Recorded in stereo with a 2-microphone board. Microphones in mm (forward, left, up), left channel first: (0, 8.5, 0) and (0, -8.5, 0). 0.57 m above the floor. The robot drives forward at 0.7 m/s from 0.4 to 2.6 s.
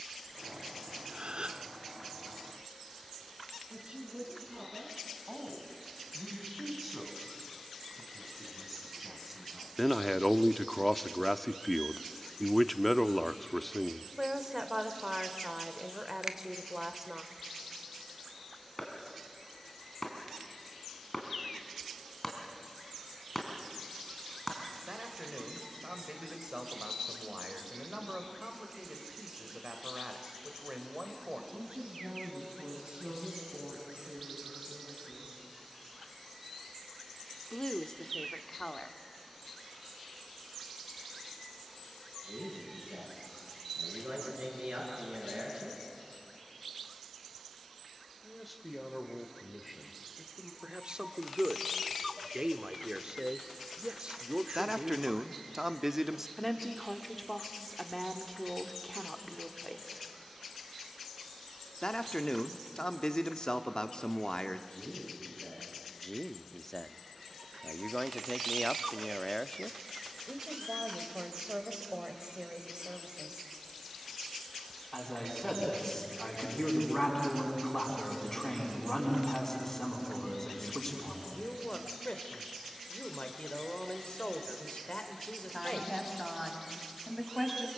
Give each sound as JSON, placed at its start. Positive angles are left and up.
{"t": 1.1, "sound": "a gasp", "side_deg": -55, "distance_m": 0.8}
{"t": 3.7, "sound": "a woman speaking", "side_deg": -45, "distance_m": 5.5}
{"t": 5.3, "sound": "a man speaking", "side_deg": -5, "distance_m": 4.0}
{"t": 9.8, "sound": "a man speaking", "side_deg": 5, "distance_m": 0.7}
{"t": 14.2, "sound": "a woman speaking", "side_deg": -20, "distance_m": 1.7}
{"t": 16.2, "sound": "a finger snap", "side_deg": -40, "distance_m": 1.0}
{"t": 18.8, "sound": "chopping", "side_deg": 25, "distance_m": 3.5}
{"t": 24.9, "sound": "a man speaking", "side_deg": -35, "distance_m": 3.0}
{"t": 31.5, "sound": "a woman speaking", "side_deg": -80, "distance_m": 5.0}
{"t": 37.5, "sound": "a woman speaking", "side_deg": 35, "distance_m": 1.1}
{"t": 42.2, "sound": "a man speaking", "side_deg": -85, "distance_m": 7.0}
{"t": 48.2, "sound": "a man speaking", "side_deg": 0, "distance_m": 1.6}
{"t": 50.6, "sound": "a man speaking", "side_deg": -55, "distance_m": 1.1}
{"t": 54.5, "sound": "a man speaking", "side_deg": -25, "distance_m": 0.8}
{"t": 56.4, "sound": "a woman speaking", "side_deg": 0, "distance_m": 1.7}
{"t": 61.8, "sound": "a man speaking", "side_deg": 45, "distance_m": 1.0}
{"t": 64.7, "sound": "a man speaking", "side_deg": 50, "distance_m": 9.0}
{"t": 66.0, "sound": "a man speaking", "side_deg": 15, "distance_m": 0.7}
{"t": 70.3, "sound": "a woman speaking", "side_deg": -45, "distance_m": 2.5}
{"t": 74.9, "sound": "a man speaking", "side_deg": 20, "distance_m": 6.0}
{"t": 81.3, "sound": "a man speaking", "side_deg": 65, "distance_m": 2.0}
{"t": 85.5, "sound": "a woman speaking", "side_deg": -5, "distance_m": 4.0}